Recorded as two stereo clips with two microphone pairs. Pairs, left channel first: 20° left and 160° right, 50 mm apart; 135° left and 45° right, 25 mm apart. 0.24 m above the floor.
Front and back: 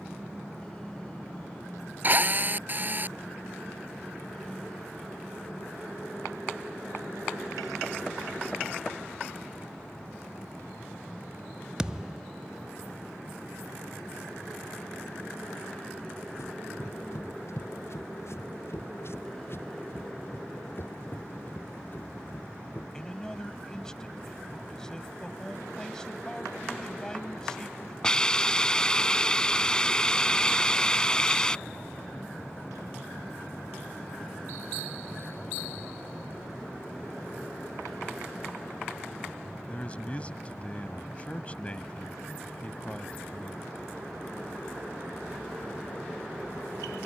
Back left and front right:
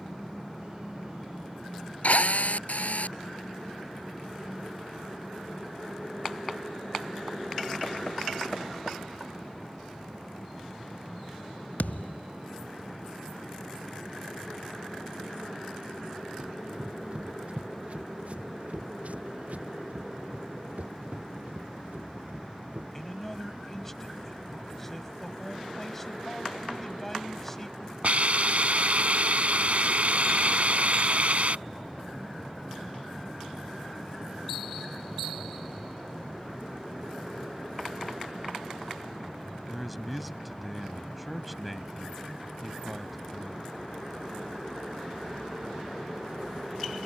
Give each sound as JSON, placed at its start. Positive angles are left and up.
{"t": 2.0, "sound": "a drill", "azimuth_deg": 150}
{"t": 11.8, "sound": "a thud", "azimuth_deg": 125}
{"t": 16.4, "sound": "running footsteps", "azimuth_deg": 10}
{"t": 22.9, "sound": "a man speaking", "azimuth_deg": 80}
{"t": 28.0, "sound": "a hiss", "azimuth_deg": -50}
{"t": 39.7, "sound": "a man speaking", "azimuth_deg": 50}